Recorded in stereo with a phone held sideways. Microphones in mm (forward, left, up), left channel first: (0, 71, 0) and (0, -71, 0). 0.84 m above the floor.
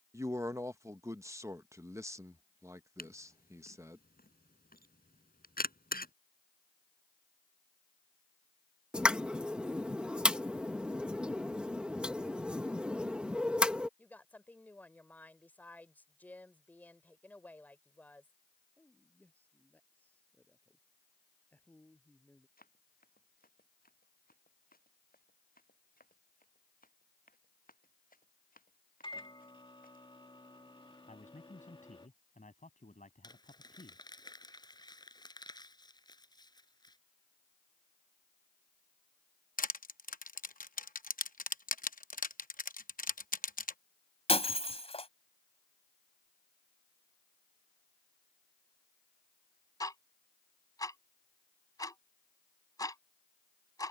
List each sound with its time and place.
0.1 s a man speaking: 20° right (ahead or behind)
3.0 s a camera shutter: 80° left
8.9 s a pop: 5° right (ahead or behind)
14.0 s a woman speaking: 10° left (ahead or behind)
18.8 s a man speaking: 10° left (ahead or behind)
22.6 s running footsteps: 80° left; by 30.0 s 70° left (ahead or behind)
29.0 s a microwave: 35° left (ahead or behind)
31.1 s a man speaking: 60° left (ahead or behind)
33.2 s crumpling: 30° left (ahead or behind)
39.6 s crushing: 65° left (ahead or behind)
44.3 s breaking glass: 40° left (ahead or behind)
49.8 s ticking: 25° left (ahead or behind)